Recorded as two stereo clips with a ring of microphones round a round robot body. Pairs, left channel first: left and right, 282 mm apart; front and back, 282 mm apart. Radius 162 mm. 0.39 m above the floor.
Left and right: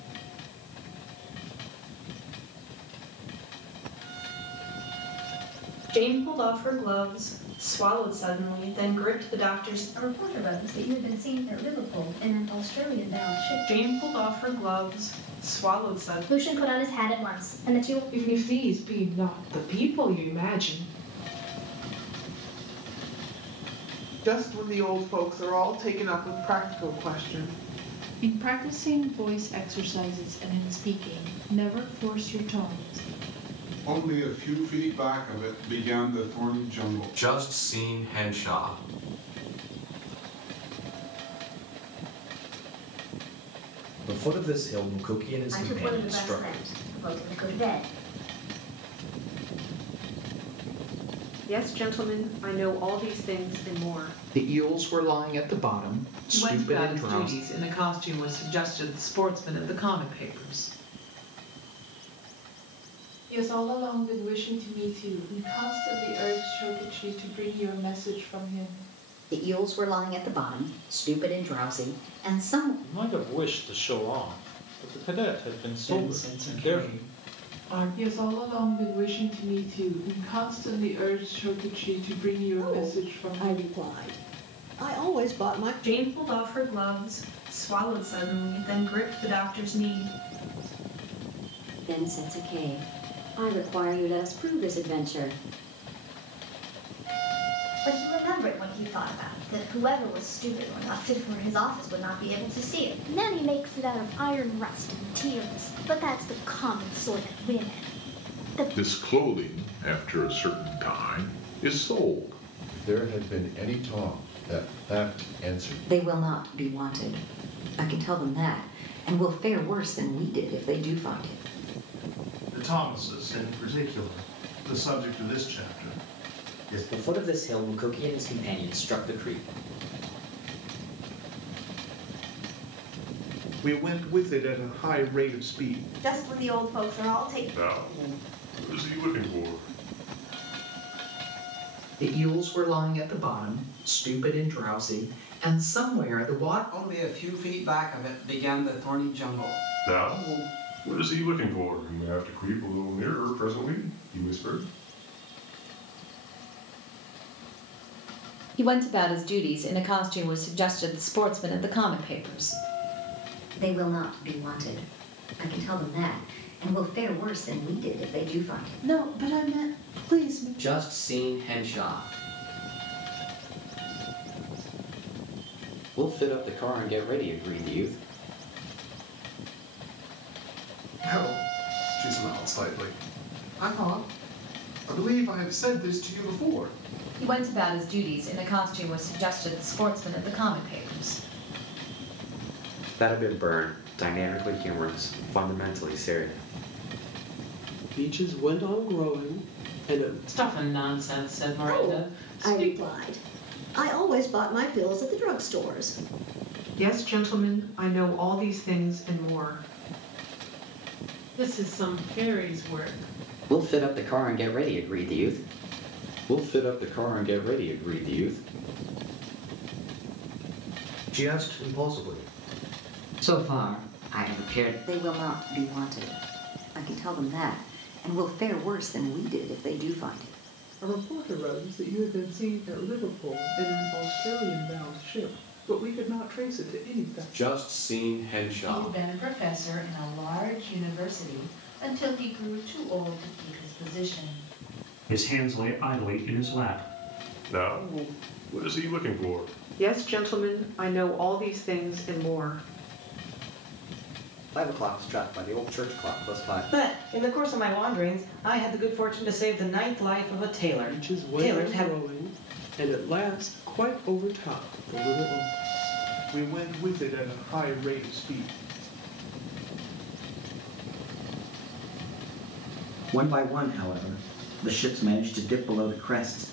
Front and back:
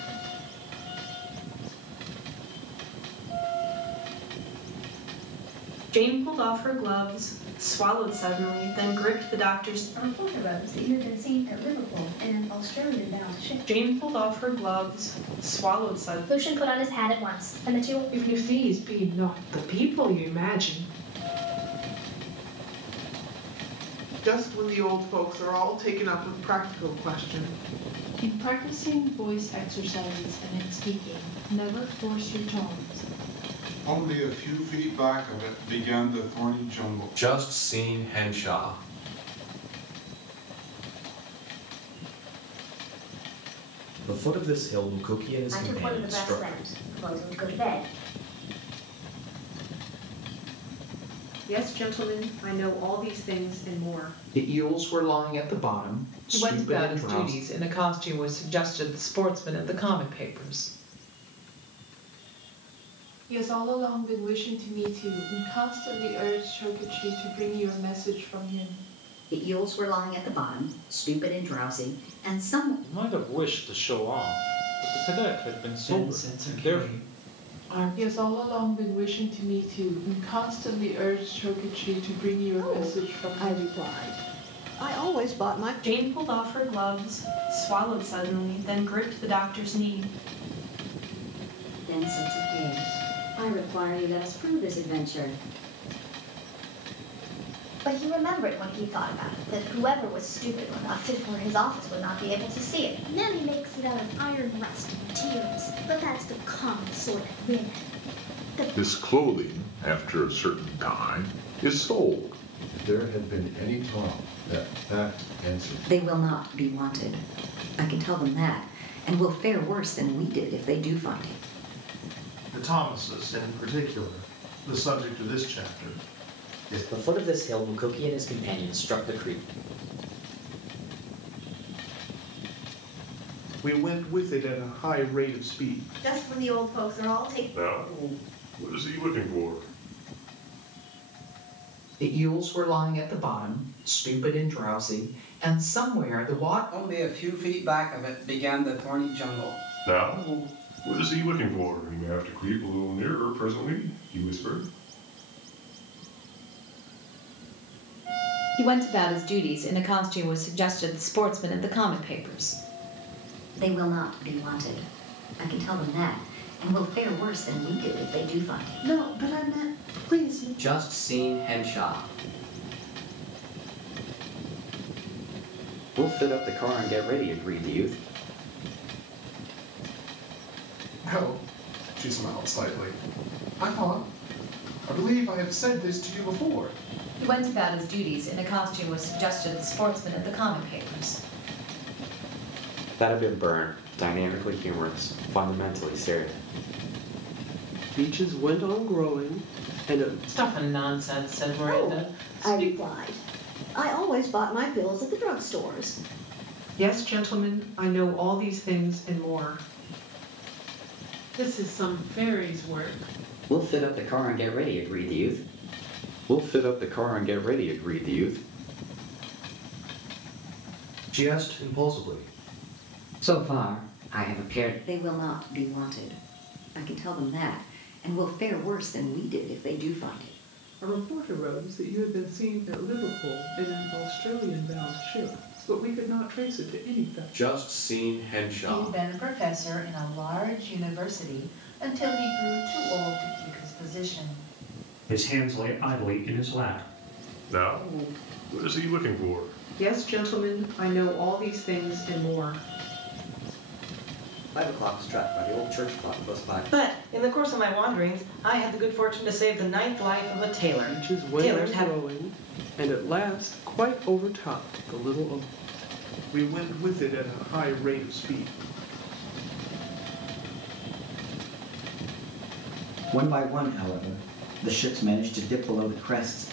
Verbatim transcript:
Jane pulled off her gloves, swallowed suddenly, then gripped the doctor's... A reporter wrote that you had been seen at Liverpool in an Australian-bound ship. Jane pulled off her gloves, swallowed suddenly. Lucian put on his hat at once, and the two... Even if these be not the people you imagine. Just when the old folks are all taken up with practical questions. In practicing voice exercises and in speaking, never force your tones. Only a few feet back of it began the thorny jungle. Just seen Henshaw. At the foot of this hill, Mukoki and his I companions struck. I took one of the brass lamps, proposing to go to bed. Yes, gentlemen, I know all these things and more. The eels were lying at the bottom, he went about his duties in a costume which suggested the sportsman of the comic papers. He has all along been wishing to meet you and constantly urged Shokichi to bring you a message from him. The eels were lying at the bottom, stupid and drowsy, and some... He might have wished to show off, but the cadet had been sober and careful. He has all along been wishing to meet you and constantly urged Shokichi to bring you a oh, message from him. I replied. I always bought my... Jane pulled off her gloves, swallowed suddenly, then gripped the doctor's knee. Then Setsuke, I require you let us prove this adventure. But he remembered what he thought about it, that whoever was stupid or not fit for his office would not be able to see it. And then he makes it out of iron rust and tears. But that's the common sort of women. The this clothing, after a certain time, is sold. If there had been any talk, that fact answered. They will not be wanted. I can tell them that, and will fare worse than we did if they do find it. The Thomases, in particular, the subject of this chapter. At the foot of this hill, Mukoki and his companions struck the creek. We went with it at a high rate of speed. Just when the old folks are all taken. Now, what is he looking for? The eels were lying at the bottom, stupid and drowsy, and somewhere the water... Only a few feet back of it began the thorny jungle. Now, what is he looking for? You may have to creep a little nearer presently, he whispered. He went about his duties in a costume which suggested the sportsman of the comic papers. They will not be wanted. I can tell them that, and will fare worse than we did if they do find it. No, but I meant, please... Just seen Henshaw. We'll fit up the car and get ready, agreed the youth. Well, she smiled slightly. I thought, I believe I have said this to you before. He went about his duties in a costume which suggested the sportsman of the comic papers. That had been Byrne, dynamically humorous, fundamentally serious. Peaches went on growing, and it... Stuff and nonsense, said Miranda. Oh, I replied. I always bought my pills at the drugstores. Yes, gentlemen, I know all these things and more. This is some fairy's work. We'll fit up the car and get ready, agreed the youth. We'll fit up the car and get ready, agreed the youth. She asked impulsively. So far, I have appeared... They will not be wanted. I can tell them that, and will fare worse than we did if they do find it. A reporter wrote that you had been seen at Liverpool in an Australian-bound ship, but we could not trace it to anything. Just seen Henshaw. He had been a professor in a large university until he grew too old to keep his position. His hands lay idly in his lap. Now, what is he looking for? Yes, gentlemen, I know all these things and more. Five o'clock struck by the old church clock close by. But, in the course of my wanderings, I had the good fortune to save the ninth life of a tailor. Peaches went on growing, and at last quite overtopped the little oak. We went with it at a high rate of speed. One by one, however, the ships managed to dip below the crests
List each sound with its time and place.
5.9 s a woman speaking: 155° left, 2 m
9.9 s a woman speaking: 55° left, 3 m
13.7 s a woman speaking: 90° left, 2.5 m
16.3 s a woman speaking: 100° left, 2 m
18.1 s a woman speaking: 155° left, 1.6 m
24.2 s a woman speaking: 165° right, 1.3 m
28.2 s a woman speaking: 55° right, 1.0 m
33.9 s a man speaking: 170° right, 2.5 m
37.2 s a man speaking: 75° left, 3.5 m
44.1 s a man speaking: 175° left, 1.7 m
45.5 s a woman speaking: 85° left, 3.5 m
51.5 s a woman speaking: 10° left, 1.0 m
54.4 s a woman speaking: 55° right, 1.1 m
56.3 s a woman speaking: 85° left, 1.9 m
63.3 s a woman speaking: 160° left, 2 m
69.3 s a woman speaking: 25° right, 1.2 m
72.8 s a man speaking: 45° left, 0.8 m
75.9 s a woman speaking: 145° right, 2 m
78.0 s a woman speaking: 90° left, 1.9 m
82.6 s a woman speaking: 95° right, 0.8 m
85.8 s a woman speaking: 90° left, 3 m
91.9 s a woman speaking: 30° right, 0.9 m
97.8 s a woman speaking: 100° left, 2.5 m
103.1 s a woman speaking: 10° left, 0.9 m
108.8 s a man speaking: 70° left, 0.9 m
112.7 s a man speaking: 25° left, 1.5 m
115.9 s a woman speaking: 150° right, 1.0 m
122.5 s a man speaking: 110° left, 3 m
126.9 s a man speaking: 115° left, 1.5 m
133.6 s a man speaking: 75° right, 1.1 m
136.0 s a woman speaking: 10° right, 1.5 m
137.5 s a man speaking: 105° right, 1.9 m
142.0 s a woman speaking: 120° right, 2.0 m
146.7 s a man speaking: 95° left, 3 m
149.9 s a man speaking: 65° left, 3 m
151.8 s a man speaking: 60° left, 3 m
158.6 s a woman speaking: 40° left, 1.0 m
163.6 s a woman speaking: 140° left, 1.9 m
168.8 s a woman speaking: 75° right, 1.2 m
170.6 s a man speaking: 155° right, 2.5 m
176.0 s a man speaking: 115° left, 0.9 m
181.0 s a man speaking: 80° left, 3.5 m
187.2 s a woman speaking: 160° right, 2 m
193.0 s a man speaking: 55° left, 1.0 m
198.0 s a woman speaking: 105° left, 1.0 m
200.3 s a woman speaking: 95° left, 3.5 m
201.7 s a woman speaking: 80° right, 1.1 m
206.8 s a woman speaking: 110° left, 3 m
211.4 s a woman speaking: 145° right, 1.6 m
213.5 s a man speaking: 5° right, 1.1 m
216.3 s a man speaking: 100° left, 0.8 m
221.1 s a man speaking: 170° right, 1.7 m
223.2 s a man speaking: 85° right, 1.7 m
224.8 s a woman speaking: 20° right, 0.9 m
230.8 s a woman speaking: 170° right, 1.0 m
237.3 s a man speaking: 40° left, 1.0 m
238.7 s a woman speaking: 105° left, 3 m
245.1 s a man speaking: 50° left, 3.5 m
247.5 s a man speaking: straight behind, 1.1 m
249.8 s a woman speaking: 10° left, 1.1 m
254.6 s a man speaking: 35° left, 1.3 m
256.7 s a man speaking: 145° left, 1.6 m
260.9 s a woman speaking: 80° left, 0.8 m
266.3 s a man speaking: 160° right, 1.2 m
273.1 s a man speaking: 155° right, 2 m